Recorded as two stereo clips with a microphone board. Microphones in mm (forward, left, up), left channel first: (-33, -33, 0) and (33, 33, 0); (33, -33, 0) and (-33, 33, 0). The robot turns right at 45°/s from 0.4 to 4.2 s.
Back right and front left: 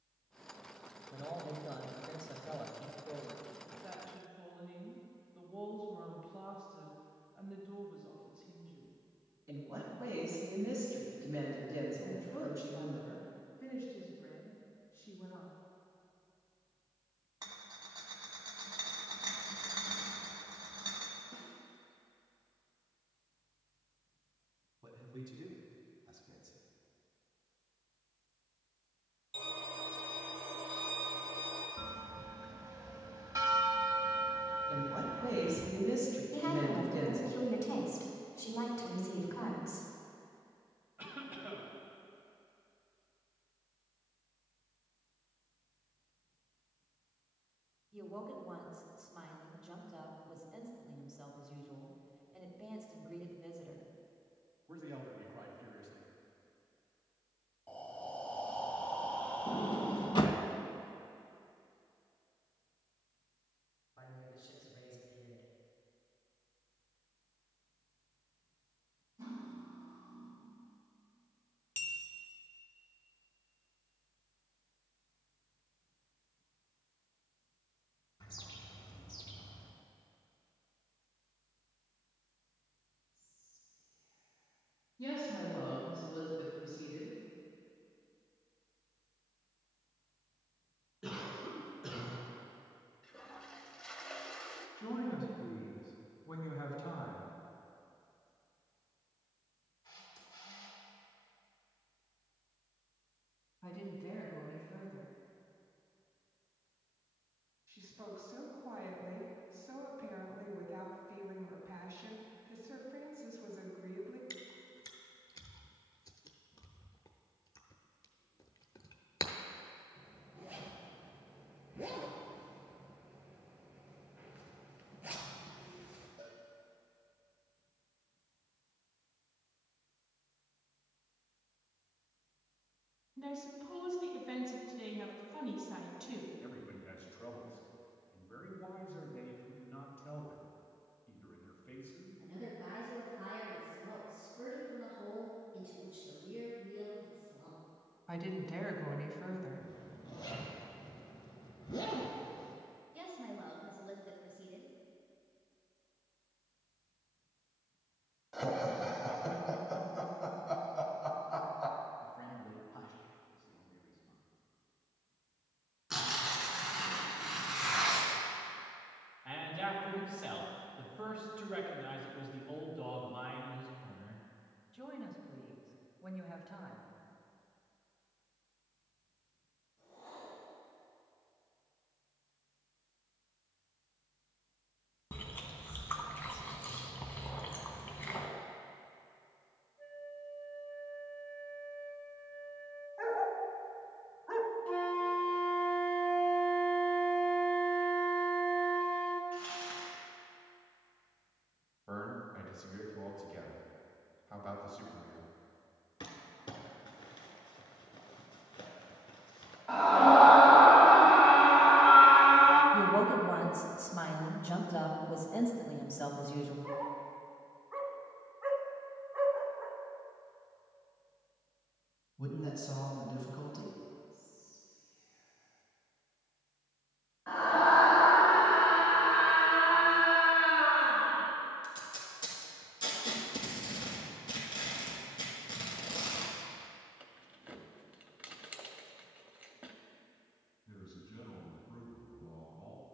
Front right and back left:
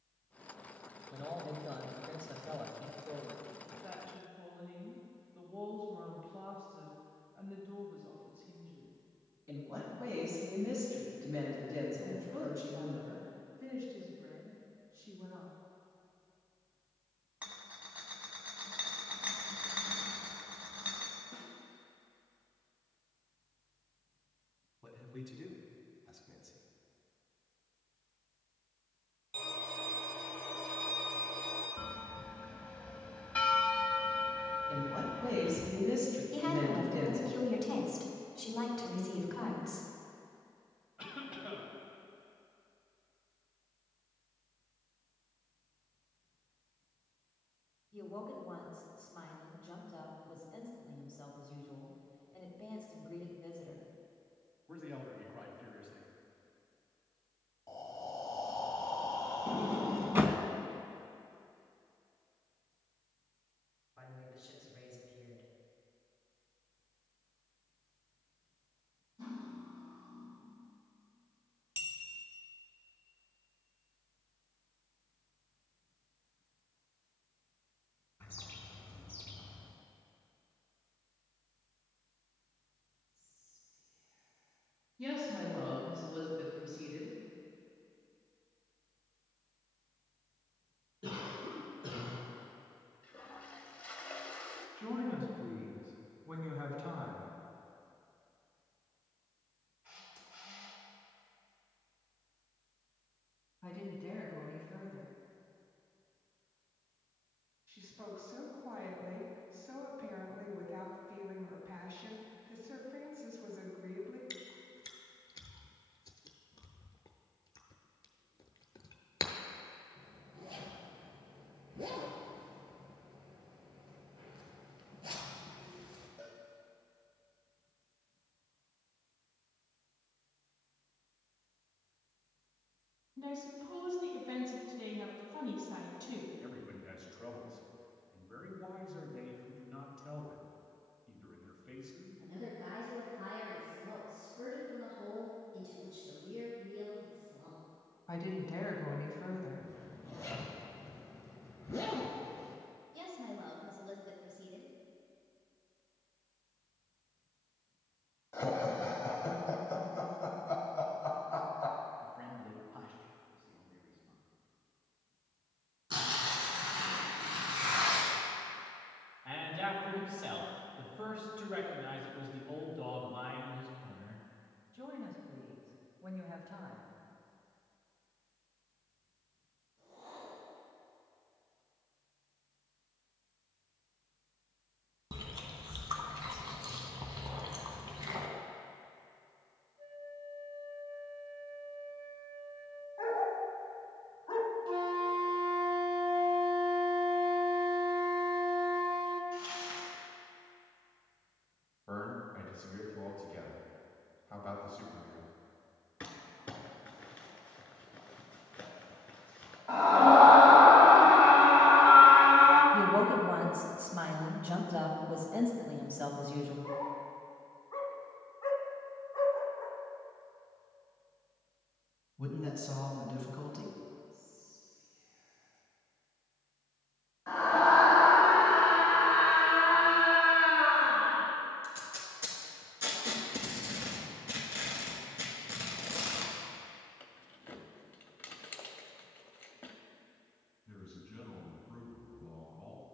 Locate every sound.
1.1 s a man speaking: 55° left, 0.9 m; by 3.6 s 165° left, 0.9 m
3.7 s a woman speaking: 80° left, 1.0 m; by 8.9 s 105° left, 1.0 m
9.5 s a woman speaking: 90° left, 2.5 m
12.0 s a woman speaking: 175° left, 2.5 m
17.4 s a rattle: 65° left, 1.0 m
21.3 s a snare drum: 80° left, 2 m
24.8 s a man speaking: 50° left, 1.5 m
29.3 s a violin: 35° left, 1.8 m
31.8 s a bell: 20° left, 0.7 m
34.7 s a woman speaking: 85° left, 2 m
36.3 s a woman speaking: 130° right, 1.8 m
41.0 s a cough: 75° left, 1.4 m
47.9 s a woman speaking: 20° right, 1.0 m
54.7 s a man speaking: 70° left, 1.5 m
57.7 s breathing: 70° right, 0.7 m
59.5 s a sliding door: 160° right, 0.5 m
64.0 s a man speaking: 145° right, 3 m
69.2 s cutlery clinking: 95° left, 3 m
71.8 s a clink: 175° left, 0.8 m
78.2 s a bird: 110° right, 1.0 m
83.1 s whispering: 55° left, 3 m
85.0 s a woman speaking: 155° right, 1.9 m
91.0 s a cough: 130° left, 2.5 m
93.0 s a toilet flushing: 70° right, 0.7 m
94.8 s a man speaking: 160° right, 2.0 m
99.8 s a camera shutter: 160° right, 3 m
103.6 s a woman speaking: 100° right, 1.7 m
107.7 s a woman speaking: 85° left, 2.0 m
114.3 s chewing: 90° right, 0.7 m
120.0 s a zipper: 115° left, 1.2 m
126.2 s a cowbell: 70° left, 3 m
133.2 s a woman speaking: 125° left, 2 m
136.4 s a man speaking: 150° right, 1.3 m
142.2 s a woman speaking: 110° left, 2.5 m
148.1 s a woman speaking: 45° right, 1.1 m
149.6 s a zipper: 105° right, 1.5 m
152.9 s a woman speaking: 115° left, 2 m
158.3 s laughter: 45° right, 1.0 m
162.0 s a man speaking: 160° right, 1.6 m
165.9 s tearing paper: 130° left, 2 m
169.2 s a man speaking: 95° left, 1.6 m
174.7 s a man speaking: 130° left, 1.3 m
179.8 s a whoosh: 165° left, 3 m
185.1 s chewing: 160° left, 0.9 m
189.8 s a flute: 150° left, 0.8 m
193.0 s a dog barking: 45° right, 0.7 m
194.7 s a flute: 155° left, 0.5 m
199.3 s crumpling: 155° left, 2.5 m
201.9 s a man speaking: 25° right, 1.6 m
206.0 s crumpling: 120° right, 1.1 m
209.7 s a scream: 145° left, 1.9 m
212.7 s a woman speaking: 175° right, 1.1 m
216.7 s a dog barking: 20° right, 0.8 m
222.2 s a man speaking: 120° right, 2 m
224.1 s whispering: straight behind, 2.5 m
227.3 s a scream: 85° right, 1.7 m
231.6 s tape being pulled: 165° right, 1.5 m
237.0 s keys jangling: 10° right, 0.6 m
240.7 s a man speaking: 125° right, 3 m